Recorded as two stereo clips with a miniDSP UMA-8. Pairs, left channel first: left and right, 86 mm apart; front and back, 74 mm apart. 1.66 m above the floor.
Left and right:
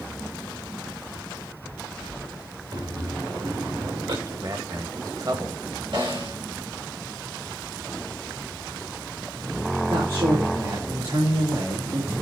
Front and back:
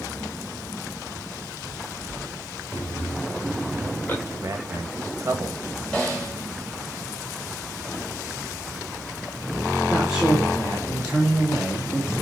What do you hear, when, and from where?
2.7 s breathing: 65° right, 4 m
4.3 s a man speaking: 135° right, 1.8 m
5.9 s a snare drum: 80° right, 5.5 m
9.9 s a man speaking: 100° right, 3 m